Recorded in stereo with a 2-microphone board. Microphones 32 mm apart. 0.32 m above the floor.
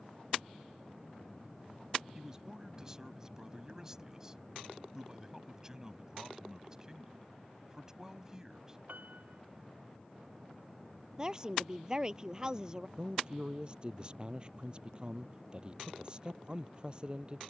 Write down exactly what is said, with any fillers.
He was ordered to serve his brother Eurystheus, who by the help of Juno had robbed him of his kingdom, for twelve years. There seem to be very few houses around. So furious did the Spanish prince become that he took a step unprecedented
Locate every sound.
2.1 s a man speaking: 20° right (ahead or behind)
8.9 s a piano: 65° right (ahead or behind)
11.2 s a woman speaking: 25° right (ahead or behind)
13.0 s a man speaking: 30° right (ahead or behind)